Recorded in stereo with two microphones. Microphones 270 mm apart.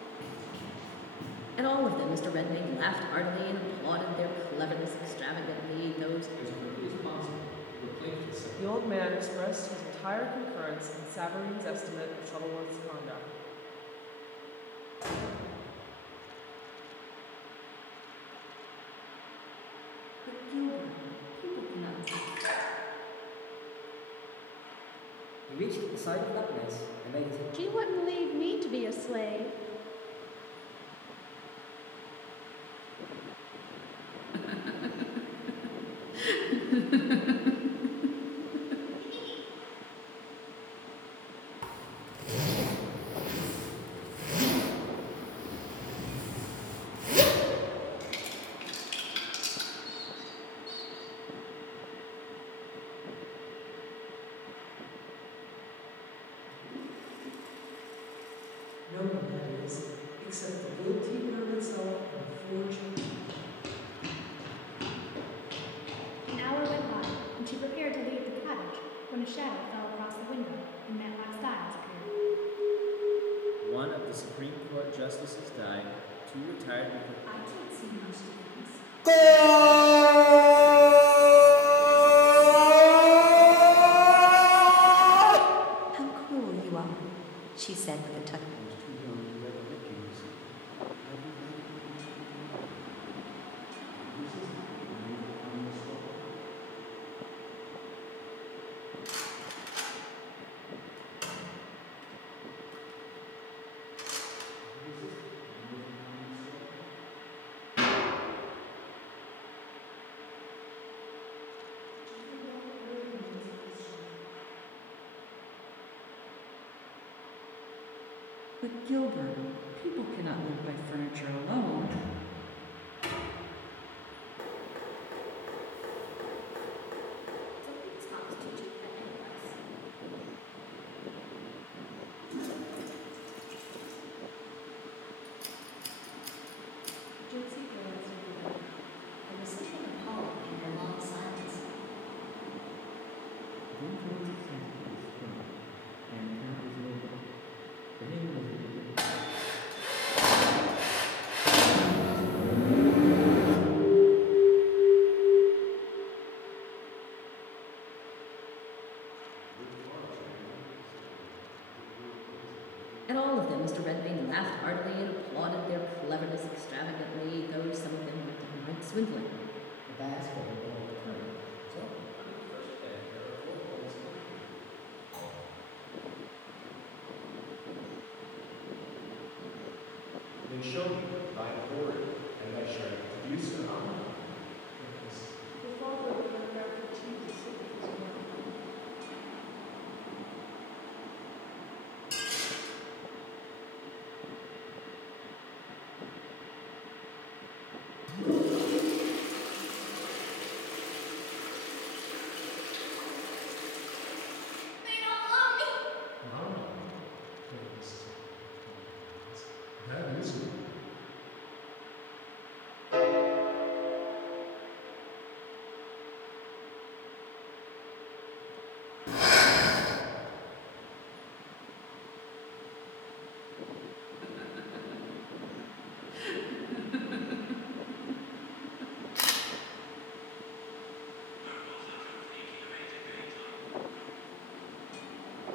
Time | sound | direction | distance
0.2 | running footsteps | 45° right (ahead or behind) | 3 m
1.6 | a woman speaking | 45° left (ahead or behind) | 0.7 m
6.4 | a man speaking | 45° left (ahead or behind) | 1.6 m
8.6 | a woman speaking | 5° right (ahead or behind) | 0.7 m
15.0 | a gunshot | 10° left (ahead or behind) | 1.7 m
20.3 | a woman speaking | 45° left (ahead or behind) | 1.2 m
22.0 | dripping | 55° left (ahead or behind) | 1.5 m
25.5 | a man speaking | 40° left (ahead or behind) | 0.9 m
27.5 | a woman speaking | 5° left (ahead or behind) | 0.5 m
34.3 | laughter | 45° left (ahead or behind) | 0.7 m
39.0 | a giggle | 60° right (ahead or behind) | 1.7 m
41.6 | a zipper | 30° right (ahead or behind) | 0.7 m
48.0 | a crack | 45° left (ahead or behind) | 1.3 m
49.9 | a squeak | 65° right (ahead or behind) | 1.1 m
56.5 | a toilet flushing | 30° right (ahead or behind) | 0.7 m
58.9 | a woman speaking | 45° right (ahead or behind) | 2.5 m
63.0 | running footsteps | 15° right (ahead or behind) | 1.8 m
66.3 | a woman speaking | 30° left (ahead or behind) | 0.8 m
72.0 | an alarm | 10° left (ahead or behind) | 0.5 m
73.6 | a man speaking | 50° right (ahead or behind) | 0.7 m
77.3 | a woman speaking | 10° right (ahead or behind) | 1.5 m
79.0 | a shout | 10° left (ahead or behind) | 0.7 m
85.9 | a woman speaking | centre (ahead or behind) | 0.7 m
88.5 | a man speaking | centre (ahead or behind) | 1.1 m
93.9 | a man speaking | centre (ahead or behind) | 1.4 m
99.0 | a rattle | 55° right (ahead or behind) | 1.0 m
104.6 | a man speaking | 15° right (ahead or behind) | 1.4 m
107.8 | a clap | 50° left (ahead or behind) | 2 m
112.0 | a woman speaking | 45° right (ahead or behind) | 1.8 m
118.6 | a woman speaking | 45° right (ahead or behind) | 0.8 m
121.8 | a cupboard door | 60° right (ahead or behind) | 1.6 m
124.4 | dripping | 60° right (ahead or behind) | 1.6 m
127.6 | a woman speaking | 40° left (ahead or behind) | 0.9 m
132.2 | a toilet flushing | 85° right | 1.0 m
135.2 | scissors | 55° right (ahead or behind) | 0.7 m
137.2 | a woman speaking | 50° left (ahead or behind) | 0.9 m
139.3 | a woman speaking | 20° right (ahead or behind) | 2.5 m
143.7 | a man speaking | 25° right (ahead or behind) | 0.8 m
149.0 | a drill | 5° left (ahead or behind) | 1.5 m
151.8 | a microwave | 40° left (ahead or behind) | 0.8 m
153.7 | an alarm | 20° left (ahead or behind) | 1.4 m
159.3 | a man speaking | 55° right (ahead or behind) | 2 m
163.1 | a woman speaking | 40° left (ahead or behind) | 0.6 m
169.9 | a man speaking | 10° left (ahead or behind) | 1.5 m
172.2 | a man speaking | 50° right (ahead or behind) | 3 m
175.1 | a clunk | 20° left (ahead or behind) | 3 m
180.5 | a man speaking | 15° right (ahead or behind) | 2.5 m
183.6 | a man speaking | 50° right (ahead or behind) | 2 m
185.6 | a woman speaking | 25° right (ahead or behind) | 1.3 m
192.1 | dishes clattering | 35° right (ahead or behind) | 1.3 m
198.1 | a toilet flushing | 60° left (ahead or behind) | 1.9 m
204.8 | crying | 30° left (ahead or behind) | 1.5 m
206.2 | a man speaking | 60° left (ahead or behind) | 2.5 m
212.9 | a piano | 65° right (ahead or behind) | 0.8 m
219.1 | breathing | 75° left (ahead or behind) | 0.6 m
224.2 | laughter | centre (ahead or behind) | 1.9 m
229.2 | a camera shutter | 10° left (ahead or behind) | 0.8 m
231.4 | whispering | 40° right (ahead or behind) | 2 m